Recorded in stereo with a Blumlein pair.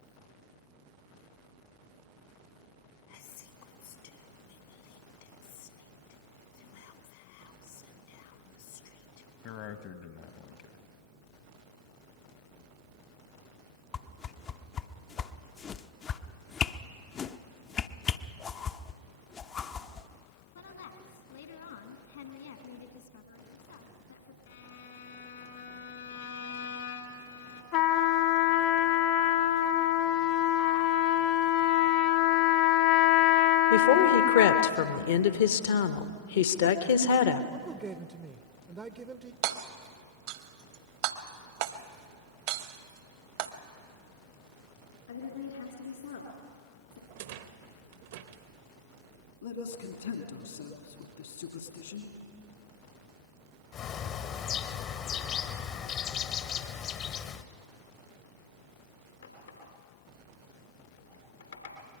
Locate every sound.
3.1 s whispering: 50° left, 1.4 m
9.4 s a man speaking: 45° left, 1.1 m
13.9 s a whoosh: 25° left, 0.6 m
20.6 s a woman speaking: 65° left, 2 m
24.5 s a violin: 60° left, 2 m
27.7 s a trumpet: 45° left, 1.2 m
33.7 s a woman speaking: 60° left, 1.0 m
37.5 s a man speaking: 15° right, 0.7 m
39.4 s hammering: 50° right, 1.0 m
45.1 s a woman speaking: 65° left, 2.5 m
47.1 s a rattle: 55° right, 0.9 m
49.4 s a man speaking: 70° left, 2.5 m
53.7 s a bird: 35° left, 0.9 m
59.2 s a running tap: 65° left, 2.5 m